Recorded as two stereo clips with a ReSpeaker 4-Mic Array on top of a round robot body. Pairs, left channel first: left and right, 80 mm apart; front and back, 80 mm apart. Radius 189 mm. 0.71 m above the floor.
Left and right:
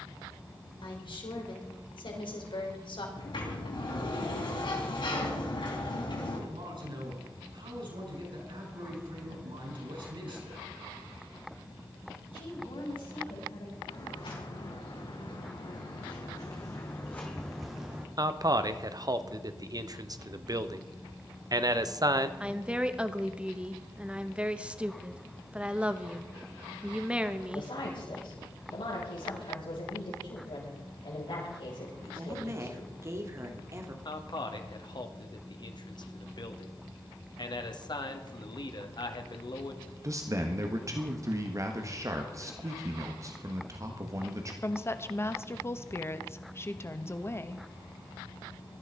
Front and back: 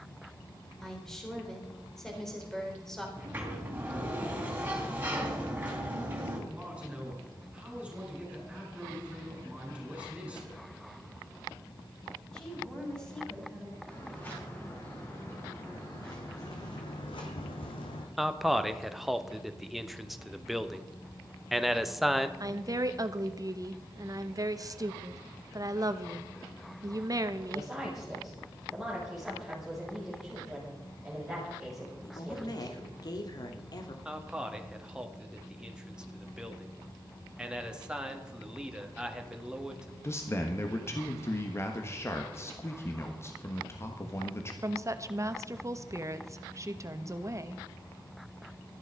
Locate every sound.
0.8 s a woman speaking: 85° left, 4 m
3.2 s a sliding door: 110° left, 3.5 m
6.5 s a man speaking: 100° right, 7.5 m
12.3 s a woman speaking: 80° left, 6.5 m
13.9 s footsteps: 70° left, 6.5 m; by 18.1 s 20° right, 2 m
18.2 s a man speaking: 95° right, 1.2 m
22.4 s a woman speaking: 160° right, 1.3 m
27.5 s a woman speaking: 95° left, 5 m
32.0 s a woman speaking: 35° right, 2 m
34.0 s a man speaking: 100° left, 2 m
40.0 s a man speaking: 50° right, 1.7 m
44.6 s a woman speaking: 140° left, 1.5 m